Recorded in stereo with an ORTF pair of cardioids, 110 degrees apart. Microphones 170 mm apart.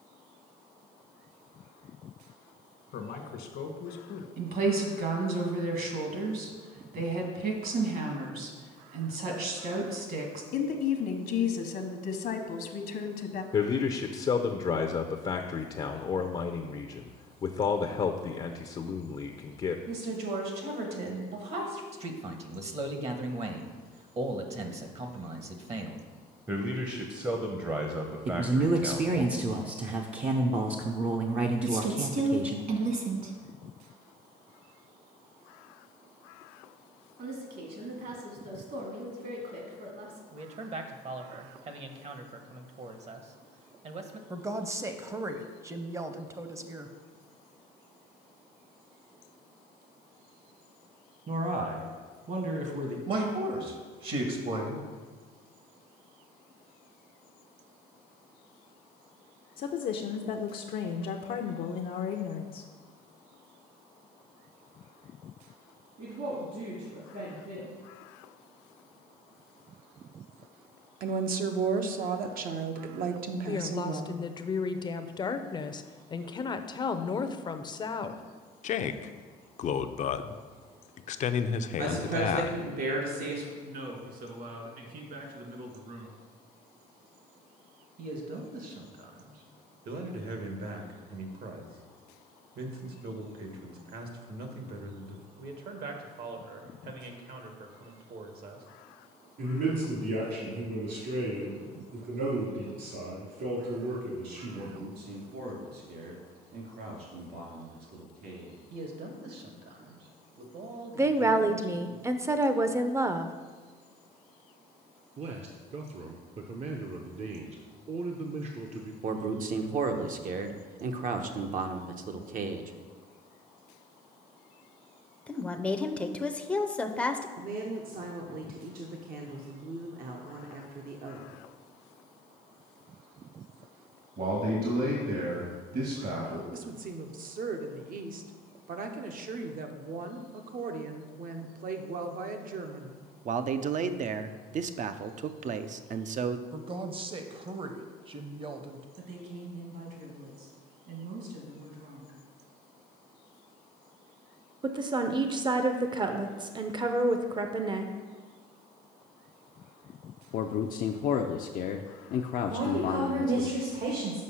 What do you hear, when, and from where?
2.9 s a man speaking: 70° left, 1.3 m
4.4 s a woman speaking: 60° right, 1.9 m
10.5 s a woman speaking: 60° left, 1.0 m
13.5 s a man speaking: 30° left, 0.6 m
19.9 s a woman speaking: 70° right, 2.0 m
21.9 s a man speaking: 40° right, 1.0 m
26.5 s a man speaking: 20° right, 0.8 m
28.2 s a man speaking: 35° right, 0.7 m
31.6 s a woman speaking: 55° right, 1.7 m
37.2 s a woman speaking: 65° right, 2.5 m
40.3 s a man speaking: 40° right, 1.0 m
44.3 s a woman speaking: 20° right, 0.8 m
51.3 s a man speaking: 45° right, 1.3 m
53.1 s a man speaking: 60° right, 1.5 m
59.6 s a woman speaking: 60° left, 0.7 m
66.0 s a woman speaking: 65° right, 2 m
71.0 s a woman speaking: 60° right, 0.9 m
73.5 s a woman speaking: 25° left, 0.6 m
78.6 s a man speaking: 45° left, 0.6 m
81.8 s a woman speaking: 65° right, 3 m
83.6 s a man speaking: 60° right, 2 m
88.0 s a man speaking: 65° right, 2.5 m
89.8 s a man speaking: 70° right, 1.5 m
95.4 s a man speaking: 65° right, 1.4 m
99.4 s a man speaking: 70° right, 3.5 m
104.5 s a man speaking: 65° right, 3 m
108.7 s a man speaking: 70° right, 1.8 m
111.0 s a woman speaking: 15° right, 0.6 m
115.2 s a man speaking: 40° right, 0.7 m
119.0 s a man speaking: 55° right, 0.9 m
125.3 s a woman speaking: 5° left, 0.6 m
127.4 s a woman speaking: 60° right, 1.0 m
134.2 s a man speaking: 60° right, 1.7 m
136.5 s a woman speaking: 60° right, 0.9 m
143.2 s a man speaking: 45° right, 0.6 m
146.5 s a woman speaking: 30° right, 0.9 m
148.9 s a woman speaking: 65° right, 2.5 m
154.6 s a woman speaking: 30° right, 0.7 m
160.3 s a man speaking: 55° left, 0.5 m
162.5 s a woman speaking: 70° right, 1.5 m